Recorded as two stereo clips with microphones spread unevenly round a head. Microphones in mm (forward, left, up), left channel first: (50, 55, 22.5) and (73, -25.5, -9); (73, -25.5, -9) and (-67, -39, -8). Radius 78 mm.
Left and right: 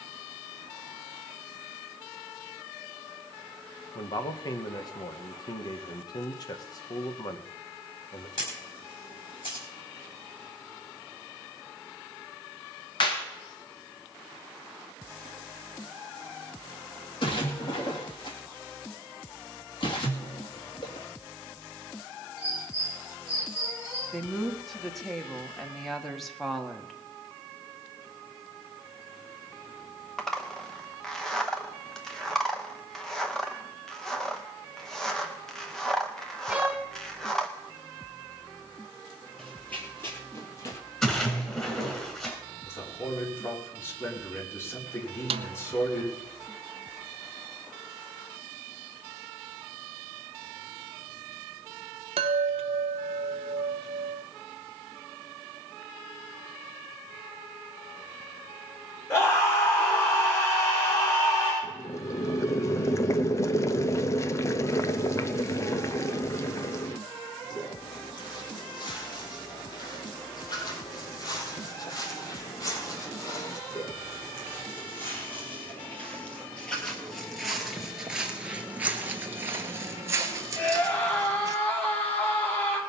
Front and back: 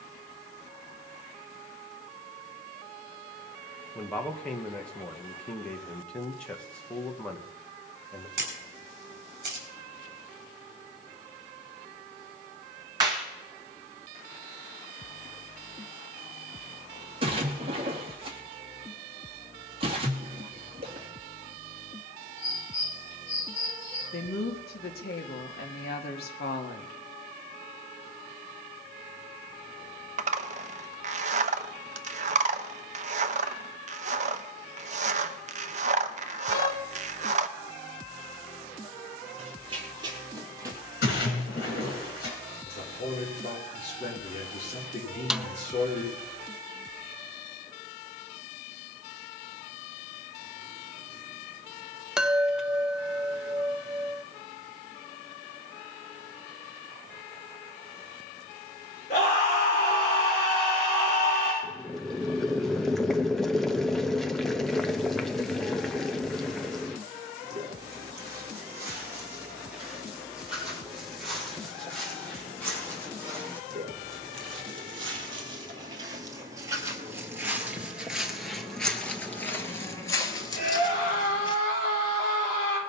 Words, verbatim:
When Baba came the next morning, the king gave him tin chests full of money, and the They moved to the table, and the others followed. The horrid drop from splendor into something mean and sordid.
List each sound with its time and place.
4.0 s a man speaking: 90° left, 1.6 m
8.4 s a camera shutter: 140° left, 4 m
13.0 s a clap: 120° left, 2 m
17.2 s a splash: 130° left, 2.5 m
22.4 s a bird: 45° left, 9.5 m
24.1 s a woman speaking: 20° left, 1.8 m
30.2 s a zipper: 175° left, 0.7 m
36.5 s a violin: 10° left, 2 m
39.4 s running footsteps: 160° left, 2.5 m; by 40.8 s 120° left, 3 m
41.0 s a splash: 30° left, 5.5 m
42.6 s a man speaking: 50° left, 4.5 m
45.3 s a snare drum: 90° right, 0.5 m
52.2 s a chime: 90° right, 0.6 m
59.1 s a scream: 50° left, 6.5 m
61.6 s boiling: 95° left, 0.6 m
67.5 s footsteps: 120° left, 5 m; by 73.6 s 80° left, 4.5 m
73.7 s footsteps: 145° left, 3 m; by 81.6 s 20° right, 2 m
80.6 s a scream: 40° left, 5 m